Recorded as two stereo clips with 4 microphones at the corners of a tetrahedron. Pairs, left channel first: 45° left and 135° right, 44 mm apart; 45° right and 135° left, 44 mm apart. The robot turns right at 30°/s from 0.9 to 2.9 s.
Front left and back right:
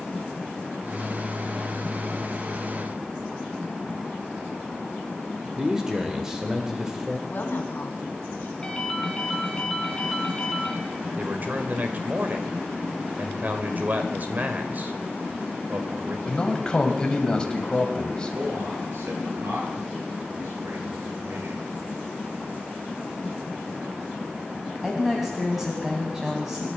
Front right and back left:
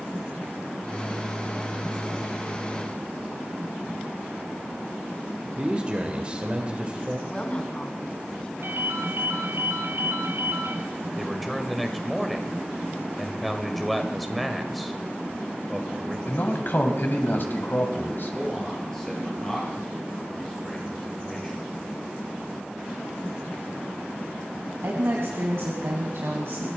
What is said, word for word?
These journeys cemented a firm. Well now, Paul. They returned the next morning and found a gelatinous mass of everything. Not call any nasty crawfish. Go on, said McNaught. Edna experiences then jealousy.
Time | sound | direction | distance
5.5 | a man speaking | 160° left | 1.5 m
7.3 | a woman speaking | 10° left | 3.5 m
8.6 | a ringtone | 115° left | 3 m
11.2 | a man speaking | 135° right | 1.9 m
16.3 | a man speaking | 25° right | 2.5 m
18.3 | a man speaking | 125° right | 7 m
24.8 | a woman speaking | 145° left | 2.5 m